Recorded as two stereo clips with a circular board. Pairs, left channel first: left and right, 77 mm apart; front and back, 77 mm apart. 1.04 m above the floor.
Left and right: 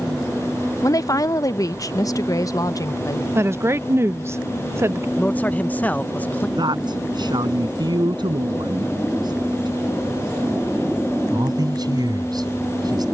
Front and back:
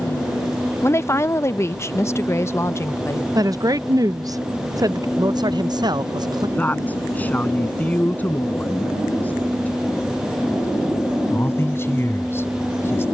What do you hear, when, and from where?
0.8 s a woman speaking: 50° left
3.4 s a woman speaking: 145° right
5.2 s a man speaking: 160° left
6.6 s a woman speaking: 70° right
11.3 s a man speaking: 60° right